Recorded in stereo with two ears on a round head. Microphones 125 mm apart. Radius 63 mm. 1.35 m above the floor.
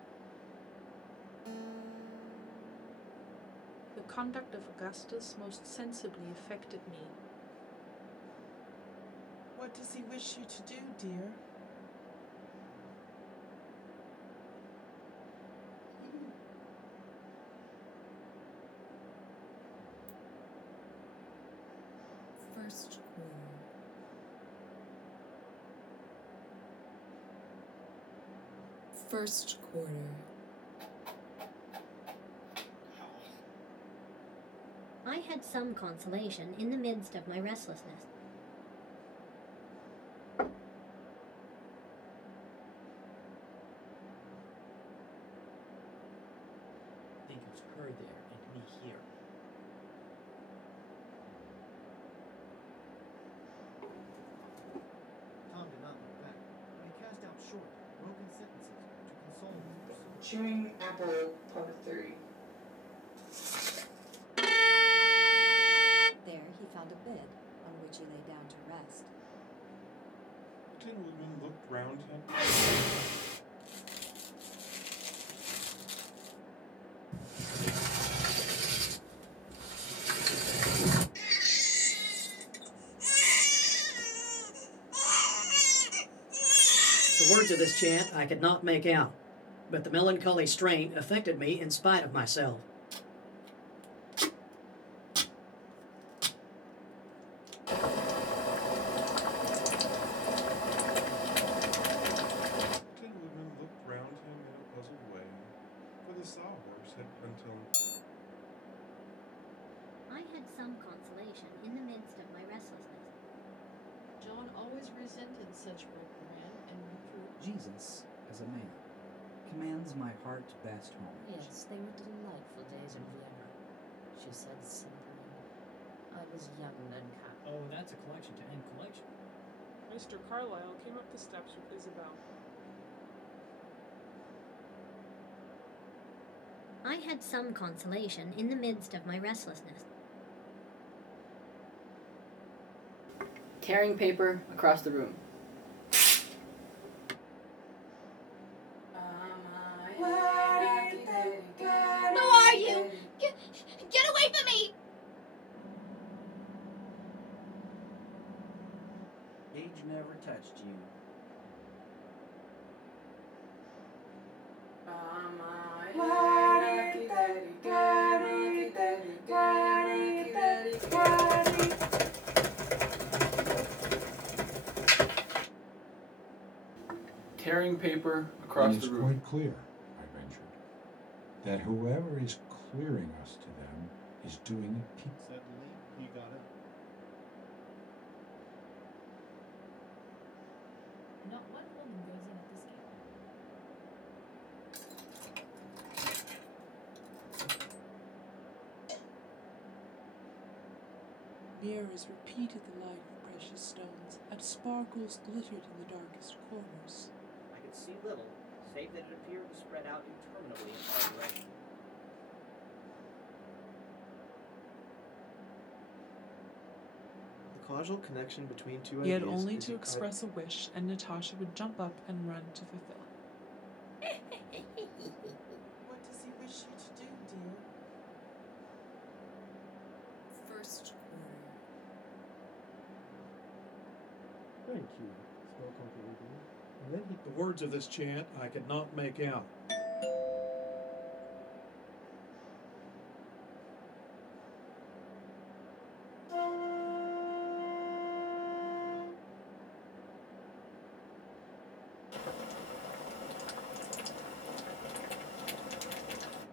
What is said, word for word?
The conduct of Augustus most sensibly affected me. What does he wish you to do, dear? First Queen. First Quarter. I had some consolation in the midst of my restlessness. Think of her there and me here. Tom did not look back, but he cast out short, broken sentences to console his pursuer. Chewing Apple, Part three. There he found a bed, on which he lay down to rest. The Tin Woodman looked round him. The words of this chant I could not make out, but the melancholy strain affected me in spite of myself. I had some consolation in the midst of my restlessness. John always resented such reprimand and reproof. Jesus, as a man, commands my heart best homage. Yes, they were delightful days in Vienna, she said simpering. I was young and kind. Oh, that's a collection to end collection. Mister Carlyle came up the steps with Isabel. I had some consolation in the midst of my restlessness. Tearing paper across the room. Where did they get? Who are you? Get, get away from me! Age never touched you. Where did they get it? Where did they get it? Tearing paper across the room. It is quite clear, I ventured, that whoever is clearing us to them is doing it peacefully. Suddenly, he got up. Not one woman goes in at this game. Mirrors repeated the light of precious stones, and sparkles glittered in the darkest corners. I could see little, save that it appeared to spread out interminably in all directions. The causal connection between two ideas. He had only to express a wish, and Natasha would jump up and run to fulfill it. What does he wish you to do, dear? First quarter. Thank you. Still complimenting. And then he... The words of this chant I could not make out.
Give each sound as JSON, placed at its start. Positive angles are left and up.
{"t": 1.4, "sound": "a guitar", "side_deg": -30, "distance_m": 0.9}
{"t": 4.0, "sound": "a woman speaking", "side_deg": 5, "distance_m": 0.6}
{"t": 9.6, "sound": "a woman speaking", "side_deg": 5, "distance_m": 0.7}
{"t": 15.9, "sound": "a giggle", "side_deg": 70, "distance_m": 1.0}
{"t": 20.1, "sound": "a ringtone", "side_deg": -75, "distance_m": 0.9}
{"t": 22.4, "sound": "a woman speaking", "side_deg": 55, "distance_m": 1.3}
{"t": 28.9, "sound": "a woman speaking", "side_deg": -35, "distance_m": 0.7}
{"t": 30.8, "sound": "a whoosh", "side_deg": -10, "distance_m": 1.3}
{"t": 35.0, "sound": "a woman speaking", "side_deg": -60, "distance_m": 0.9}
{"t": 40.4, "sound": "knocking", "side_deg": 35, "distance_m": 1.2}
{"t": 47.3, "sound": "a man speaking", "side_deg": 40, "distance_m": 1.2}
{"t": 53.8, "sound": "breathing", "side_deg": 25, "distance_m": 0.9}
{"t": 55.5, "sound": "a man speaking", "side_deg": 15, "distance_m": 0.8}
{"t": 59.5, "sound": "chewing", "side_deg": -25, "distance_m": 0.6}
{"t": 64.4, "sound": "a violin", "side_deg": -5, "distance_m": 0.6}
{"t": 66.2, "sound": "a woman speaking", "side_deg": -35, "distance_m": 0.8}
{"t": 70.7, "sound": "a man speaking", "side_deg": 45, "distance_m": 1.1}
{"t": 72.3, "sound": "a whoosh", "side_deg": 40, "distance_m": 1.4}
{"t": 73.6, "sound": "a crack", "side_deg": 40, "distance_m": 0.6}
{"t": 77.1, "sound": "a sliding door", "side_deg": -50, "distance_m": 0.9}
{"t": 81.2, "sound": "a baby crying", "side_deg": 25, "distance_m": 1.6}
{"t": 87.2, "sound": "a man speaking", "side_deg": 60, "distance_m": 1.2}
{"t": 92.9, "sound": "tape being pulled", "side_deg": -35, "distance_m": 0.9}
{"t": 97.7, "sound": "boiling", "side_deg": 45, "distance_m": 1.6}
{"t": 102.9, "sound": "a man speaking", "side_deg": 75, "distance_m": 1.1}
{"t": 107.7, "sound": "a chime", "side_deg": 40, "distance_m": 1.0}
{"t": 110.1, "sound": "a woman speaking", "side_deg": -70, "distance_m": 0.6}
{"t": 114.2, "sound": "a woman speaking", "side_deg": 55, "distance_m": 1.6}
{"t": 117.4, "sound": "a man speaking", "side_deg": -25, "distance_m": 0.6}
{"t": 121.2, "sound": "a woman speaking", "side_deg": -25, "distance_m": 0.8}
{"t": 127.4, "sound": "a man speaking", "side_deg": 50, "distance_m": 1.6}
{"t": 129.9, "sound": "a woman speaking", "side_deg": -30, "distance_m": 0.6}
{"t": 136.8, "sound": "a woman speaking", "side_deg": 75, "distance_m": 0.5}
{"t": 143.1, "sound": "tearing paper", "side_deg": -55, "distance_m": 0.7}
{"t": 148.9, "sound": "singing", "side_deg": 40, "distance_m": 1.5}
{"t": 152.2, "sound": "a shout", "side_deg": 40, "distance_m": 0.7}
{"t": 155.6, "sound": "typing on a keyboard", "side_deg": 45, "distance_m": 1.6}
{"t": 159.5, "sound": "a man speaking", "side_deg": 65, "distance_m": 0.9}
{"t": 164.9, "sound": "singing", "side_deg": -10, "distance_m": 0.9}
{"t": 170.7, "sound": "typing on a keyboard", "side_deg": 20, "distance_m": 1.2}
{"t": 176.8, "sound": "tearing paper", "side_deg": -5, "distance_m": 1.1}
{"t": 178.6, "sound": "a man speaking", "side_deg": -30, "distance_m": 1.5}
{"t": 185.2, "sound": "a man speaking", "side_deg": -35, "distance_m": 0.7}
{"t": 191.2, "sound": "a woman speaking", "side_deg": 55, "distance_m": 1.6}
{"t": 194.7, "sound": "keys jangling", "side_deg": -30, "distance_m": 1.6}
{"t": 198.9, "sound": "a cowbell", "side_deg": 40, "distance_m": 1.8}
{"t": 201.5, "sound": "a woman speaking", "side_deg": -40, "distance_m": 0.6}
{"t": 207.5, "sound": "a man speaking", "side_deg": -20, "distance_m": 1.1}
{"t": 210.6, "sound": "a zipper", "side_deg": 85, "distance_m": 0.7}
{"t": 217.6, "sound": "a man speaking", "side_deg": 40, "distance_m": 0.6}
{"t": 219.0, "sound": "a woman speaking", "side_deg": 0, "distance_m": 0.7}
{"t": 224.0, "sound": "laughter", "side_deg": 10, "distance_m": 0.9}
{"t": 225.9, "sound": "a woman speaking", "side_deg": 0, "distance_m": 1.1}
{"t": 230.3, "sound": "a woman speaking", "side_deg": 75, "distance_m": 1.1}
{"t": 234.7, "sound": "a man speaking", "side_deg": 40, "distance_m": 0.5}
{"t": 237.2, "sound": "a man speaking", "side_deg": 45, "distance_m": 0.7}
{"t": 239.7, "sound": "a doorbell", "side_deg": 25, "distance_m": 0.8}
{"t": 246.3, "sound": "a flute", "side_deg": 25, "distance_m": 0.8}
{"t": 252.1, "sound": "boiling", "side_deg": 45, "distance_m": 0.9}